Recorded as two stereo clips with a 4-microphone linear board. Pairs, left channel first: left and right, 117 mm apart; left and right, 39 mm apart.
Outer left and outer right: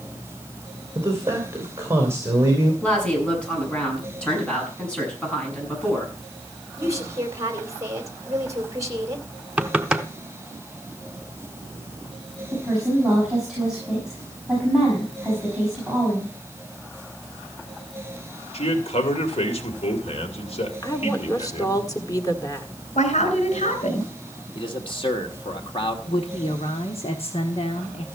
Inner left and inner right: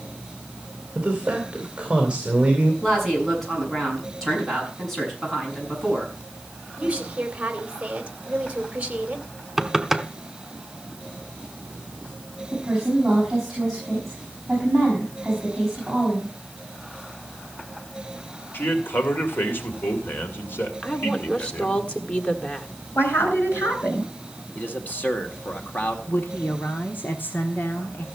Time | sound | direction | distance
0.9 | a man speaking | 25° right (ahead or behind) | 3 m
2.8 | a woman speaking | 10° left (ahead or behind) | 7 m
6.8 | a woman speaking | 30° right (ahead or behind) | 2.5 m
9.6 | knocking | 10° right (ahead or behind) | 1.2 m
12.5 | a woman speaking | 5° right (ahead or behind) | 5.5 m
18.5 | a man speaking | 60° left (ahead or behind) | 2.5 m
20.8 | a woman speaking | 30° left (ahead or behind) | 1.8 m
22.9 | a woman speaking | 80° left | 4.5 m
24.6 | a man speaking | 45° left (ahead or behind) | 2.5 m
26.1 | a woman speaking | 55° left (ahead or behind) | 1.4 m